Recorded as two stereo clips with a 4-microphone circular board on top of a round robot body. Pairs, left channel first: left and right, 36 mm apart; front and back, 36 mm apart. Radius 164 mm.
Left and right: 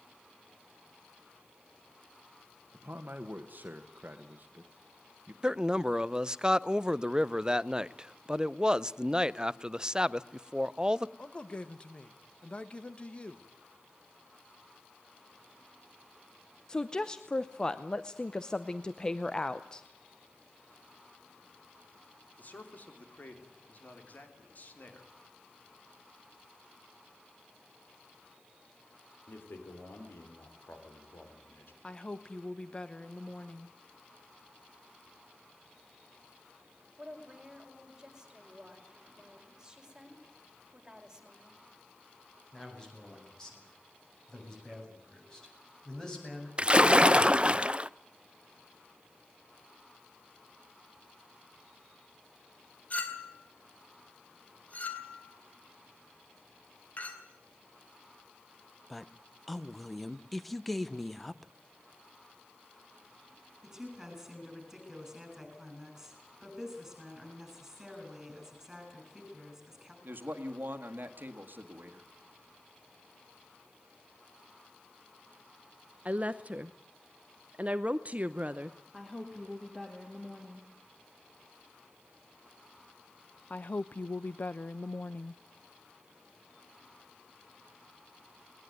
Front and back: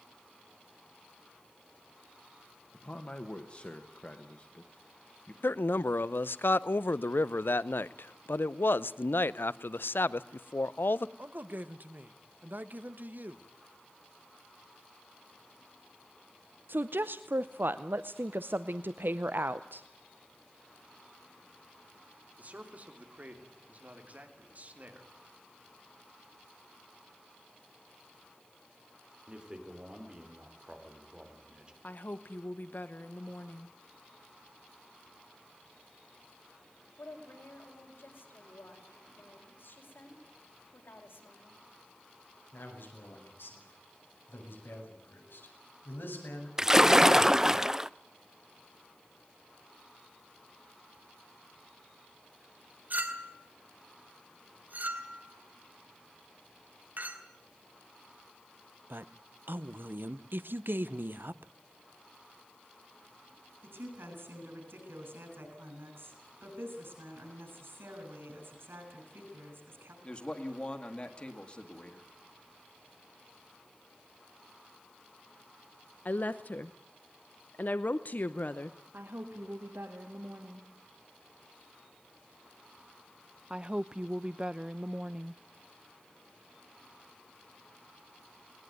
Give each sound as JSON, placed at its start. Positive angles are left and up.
{"t": 2.7, "sound": "a man speaking", "azimuth_deg": -55, "distance_m": 1.6}
{"t": 5.4, "sound": "a man speaking", "azimuth_deg": -20, "distance_m": 0.6}
{"t": 11.2, "sound": "a man speaking", "azimuth_deg": 150, "distance_m": 1.5}
{"t": 16.7, "sound": "a woman speaking", "azimuth_deg": 160, "distance_m": 0.8}
{"t": 22.4, "sound": "a man speaking", "azimuth_deg": 135, "distance_m": 3.5}
{"t": 29.3, "sound": "a man speaking", "azimuth_deg": 115, "distance_m": 5.0}
{"t": 31.8, "sound": "a woman speaking", "azimuth_deg": 30, "distance_m": 1.8}
{"t": 37.0, "sound": "a woman speaking", "azimuth_deg": -15, "distance_m": 5.0}
{"t": 42.5, "sound": "a man speaking", "azimuth_deg": 15, "distance_m": 9.0}
{"t": 46.6, "sound": "a splash", "azimuth_deg": -115, "distance_m": 0.8}
{"t": 52.9, "sound": "a clink", "azimuth_deg": 140, "distance_m": 2.5}
{"t": 58.9, "sound": "a woman speaking", "azimuth_deg": 175, "distance_m": 1.1}
{"t": 63.6, "sound": "a woman speaking", "azimuth_deg": -170, "distance_m": 8.0}
{"t": 70.0, "sound": "a man speaking", "azimuth_deg": -60, "distance_m": 2.0}
{"t": 76.0, "sound": "a woman speaking", "azimuth_deg": -40, "distance_m": 0.8}
{"t": 78.9, "sound": "a woman speaking", "azimuth_deg": 175, "distance_m": 3.0}
{"t": 83.5, "sound": "a woman speaking", "azimuth_deg": 120, "distance_m": 0.6}